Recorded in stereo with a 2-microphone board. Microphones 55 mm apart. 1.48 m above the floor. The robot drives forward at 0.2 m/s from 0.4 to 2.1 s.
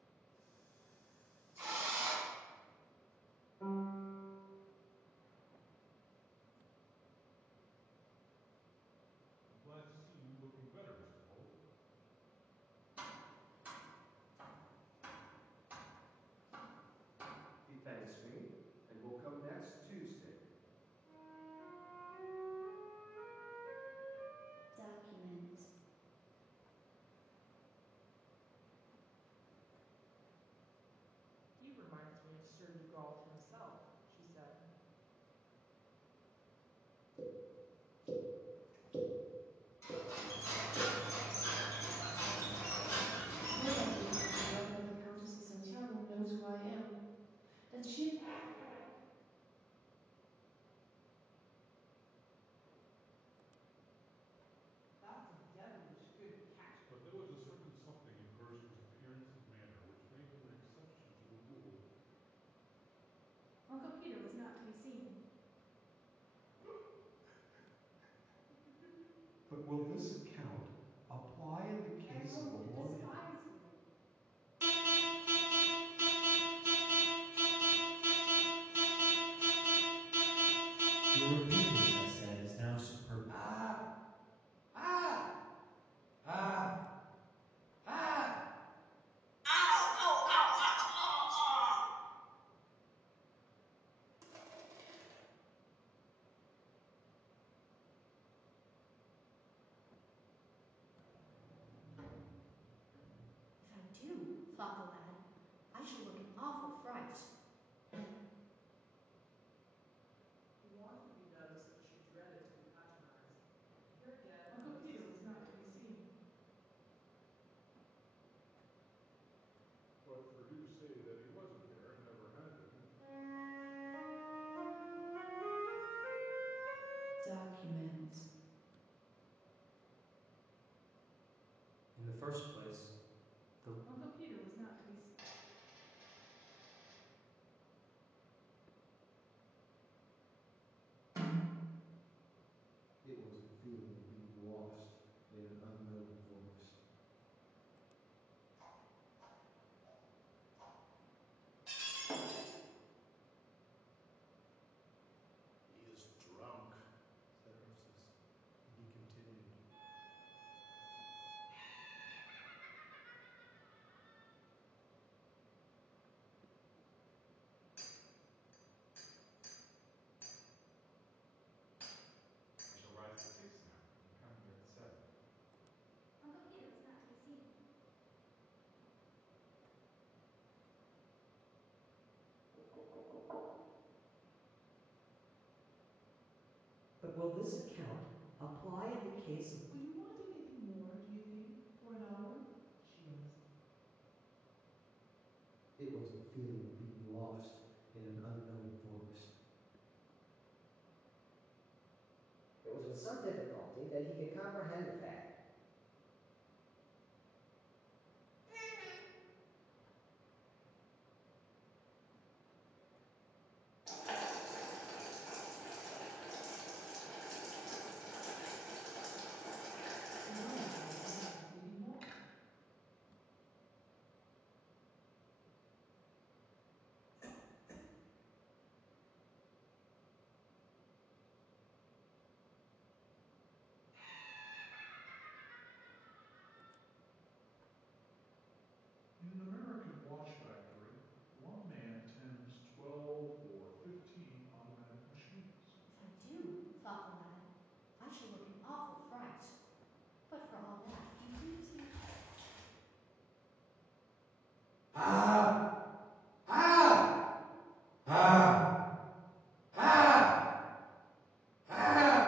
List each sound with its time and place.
1.6 s a drill: 55° right (ahead or behind), 1.9 m
3.6 s a piano: 65° left (ahead or behind), 1.9 m
9.5 s a man speaking: 80° right, 1.4 m
13.0 s tapping: 30° right (ahead or behind), 0.9 m
17.7 s a man speaking: 35° right (ahead or behind), 1.2 m
21.1 s a flute: 10° left (ahead or behind), 1.1 m
24.8 s a woman speaking: 80° right, 0.5 m
31.6 s a woman speaking: 65° right (ahead or behind), 0.5 m
37.2 s a pop: 15° right (ahead or behind), 1.0 m
39.8 s cutlery clinking: 55° left (ahead or behind), 1.3 m
43.6 s a woman speaking: 80° right, 1.0 m
48.2 s a squeak: 30° left (ahead or behind), 1.1 m
55.0 s a woman speaking: 20° left (ahead or behind), 1.7 m
56.9 s a man speaking: 20° left (ahead or behind), 1.6 m
63.7 s a woman speaking: 40° right (ahead or behind), 1.1 m
66.6 s a giggle: 60° right (ahead or behind), 1.6 m
69.5 s a man speaking: 30° right (ahead or behind), 0.8 m
72.1 s a woman speaking: 80° right, 1.7 m
74.6 s an alarm: 40° right (ahead or behind), 1.3 m
81.1 s a man speaking: 30° right (ahead or behind), 0.6 m
83.3 s a scream: 25° right (ahead or behind), 0.7 m
89.5 s a shout: 5° left (ahead or behind), 0.7 m
94.2 s crushing: 80° right, 0.6 m
101.0 s a sliding door: 20° right (ahead or behind), 1.0 m
103.6 s a woman speaking: 40° right (ahead or behind), 0.7 m
107.9 s a snare drum: 25° right (ahead or behind), 1.0 m
110.6 s a woman speaking: 70° right (ahead or behind), 1.2 m
114.5 s a woman speaking: 70° right (ahead or behind), 1.2 m
120.0 s a man speaking: 50° left (ahead or behind), 0.8 m
123.0 s a flute: 45° right (ahead or behind), 0.6 m
127.2 s a woman speaking: 85° right, 1.9 m
132.0 s a man speaking: 65° right (ahead or behind), 0.5 m
133.8 s a woman speaking: 10° left (ahead or behind), 1.3 m
135.2 s a dropped coin: 40° right (ahead or behind), 1.5 m
141.2 s a snare drum: 85° right, 1.0 m
143.0 s a man speaking: 65° left (ahead or behind), 0.9 m
148.6 s a whoosh: 10° right (ahead or behind), 1.3 m
151.7 s breaking glass: 20° right (ahead or behind), 1.0 m
155.7 s a man speaking: 5° right (ahead or behind), 0.6 m
159.7 s a violin: 40° right (ahead or behind), 0.5 m
161.5 s laughter: 20° left (ahead or behind), 0.9 m
167.8 s a clink: 35° left (ahead or behind), 0.7 m
172.7 s a man speaking: 65° right (ahead or behind), 1.5 m
176.2 s a woman speaking: 45° left (ahead or behind), 1.8 m
182.5 s knocking: 85° right, 1.9 m
187.0 s a man speaking: 40° right (ahead or behind), 0.6 m
189.7 s a woman speaking: 85° right, 1.6 m
195.8 s a man speaking: 80° right, 1.9 m
202.6 s a man speaking: 55° left (ahead or behind), 0.5 m
208.5 s a child speaking: centre (ahead or behind), 0.6 m
213.9 s boiling: 10° left (ahead or behind), 1.5 m
220.3 s a woman speaking: 80° right, 0.8 m
221.9 s cutlery clinking: 15° left (ahead or behind), 0.5 m
227.2 s a cough: 50° left (ahead or behind), 1.0 m
233.9 s laughter: 75° right (ahead or behind), 1.5 m
239.2 s a man speaking: 20° right (ahead or behind), 1.4 m
245.9 s a woman speaking: 50° left (ahead or behind), 0.5 m
250.9 s a crack: 40° right (ahead or behind), 1.8 m
254.9 s a scream: 80° right, 1.5 m